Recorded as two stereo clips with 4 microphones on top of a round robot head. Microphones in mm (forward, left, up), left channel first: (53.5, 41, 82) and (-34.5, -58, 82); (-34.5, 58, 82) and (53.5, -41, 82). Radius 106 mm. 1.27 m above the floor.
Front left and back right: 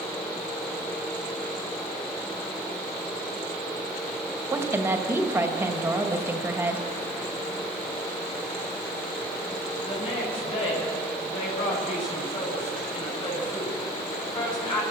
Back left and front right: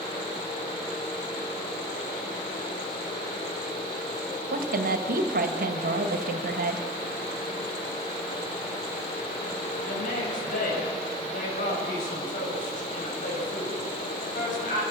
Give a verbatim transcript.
What can that be? Cried Pandora, lifting her head. The next day, they brought me some toast in a plate of food. First, I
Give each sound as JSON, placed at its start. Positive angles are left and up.
{"t": 4.5, "sound": "a woman speaking", "azimuth_deg": -60, "distance_m": 1.9}
{"t": 9.8, "sound": "a woman speaking", "azimuth_deg": 105, "distance_m": 7.5}